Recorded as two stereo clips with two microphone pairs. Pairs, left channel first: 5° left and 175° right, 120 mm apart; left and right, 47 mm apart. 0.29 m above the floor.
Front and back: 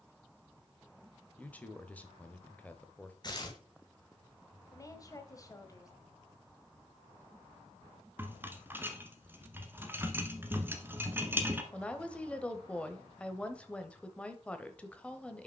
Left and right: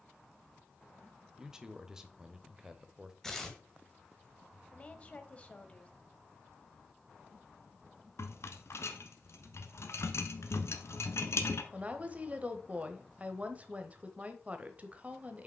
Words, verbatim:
You two are disappointed and cut the fourth puzzle. A man shrugged his shoulders. When I was a little boy, I once went with my father to call on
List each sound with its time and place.
1.4 s a man speaking: 35° right, 0.9 m
3.2 s tearing paper: 15° left, 1.5 m
4.7 s a woman speaking: 45° left, 1.1 m
8.2 s a rattle: 110° left, 1.0 m
11.7 s a woman speaking: 65° right, 1.0 m